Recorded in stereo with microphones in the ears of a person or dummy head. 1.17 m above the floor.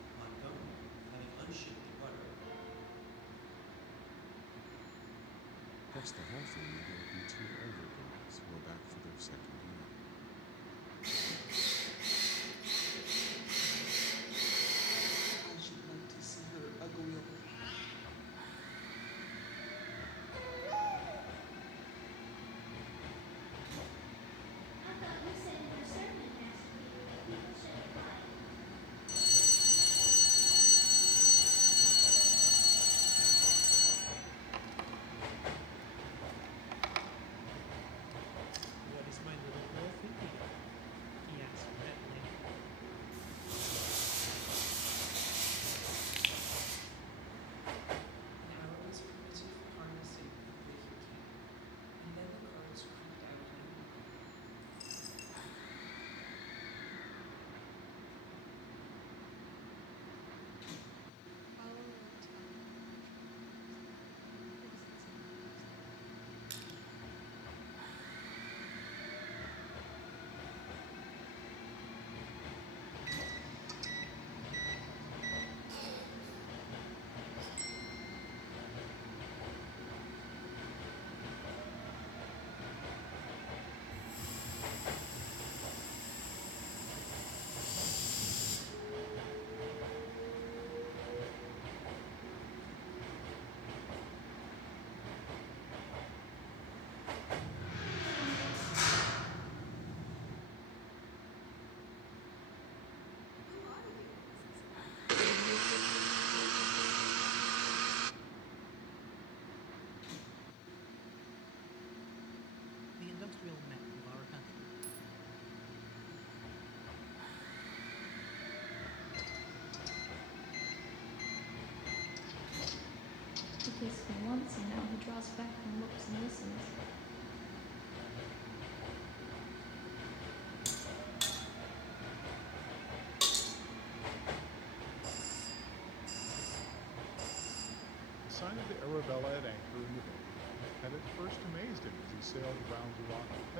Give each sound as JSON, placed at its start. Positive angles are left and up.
{"t": 0.1, "sound": "a man speaking", "side_deg": -80, "distance_m": 7.0}
{"t": 2.4, "sound": "a piano", "side_deg": -40, "distance_m": 6.0}
{"t": 5.9, "sound": "a man speaking", "side_deg": 20, "distance_m": 0.6}
{"t": 11.0, "sound": "a drill", "side_deg": -45, "distance_m": 6.5}
{"t": 15.4, "sound": "a woman speaking", "side_deg": 20, "distance_m": 2.5}
{"t": 17.3, "sound": "a cat meowing", "side_deg": 75, "distance_m": 4.0}
{"t": 20.3, "sound": "a baby crying", "side_deg": -25, "distance_m": 4.0}
{"t": 24.8, "sound": "a woman speaking", "side_deg": -35, "distance_m": 4.0}
{"t": 29.1, "sound": "a fire alarm", "side_deg": 25, "distance_m": 3.0}
{"t": 34.5, "sound": "a running tap", "side_deg": -55, "distance_m": 1.5}
{"t": 38.9, "sound": "a woman speaking", "side_deg": -40, "distance_m": 1.2}
{"t": 43.1, "sound": "crumpling", "side_deg": -30, "distance_m": 8.0}
{"t": 45.8, "sound": "a pop", "side_deg": -5, "distance_m": 1.8}
{"t": 48.4, "sound": "a woman speaking", "side_deg": -90, "distance_m": 6.0}
{"t": 54.6, "sound": "a dropped coin", "side_deg": 20, "distance_m": 0.6}
{"t": 61.6, "sound": "a woman speaking", "side_deg": -50, "distance_m": 2.0}
{"t": 66.5, "sound": "crushing", "side_deg": -55, "distance_m": 2.5}
{"t": 72.9, "sound": "a microwave", "side_deg": -15, "distance_m": 1.1}
{"t": 75.7, "sound": "a cough", "side_deg": -85, "distance_m": 5.0}
{"t": 77.6, "sound": "a bell", "side_deg": -5, "distance_m": 8.5}
{"t": 83.9, "sound": "a hiss", "side_deg": 45, "distance_m": 7.5}
{"t": 88.7, "sound": "an alarm", "side_deg": -80, "distance_m": 8.0}
{"t": 97.3, "sound": "a door slam", "side_deg": 55, "distance_m": 6.0}
{"t": 103.5, "sound": "a woman speaking", "side_deg": 70, "distance_m": 3.0}
{"t": 105.1, "sound": "a blender", "side_deg": -70, "distance_m": 0.7}
{"t": 113.0, "sound": "a man speaking", "side_deg": -5, "distance_m": 0.8}
{"t": 114.8, "sound": "a dropped coin", "side_deg": -50, "distance_m": 1.6}
{"t": 119.0, "sound": "a microwave", "side_deg": 80, "distance_m": 2.5}
{"t": 123.7, "sound": "a woman speaking", "side_deg": 10, "distance_m": 1.8}
{"t": 130.7, "sound": "a crack", "side_deg": 5, "distance_m": 5.0}
{"t": 135.0, "sound": "a doorbell", "side_deg": -70, "distance_m": 3.5}
{"t": 138.2, "sound": "a man speaking", "side_deg": -15, "distance_m": 0.5}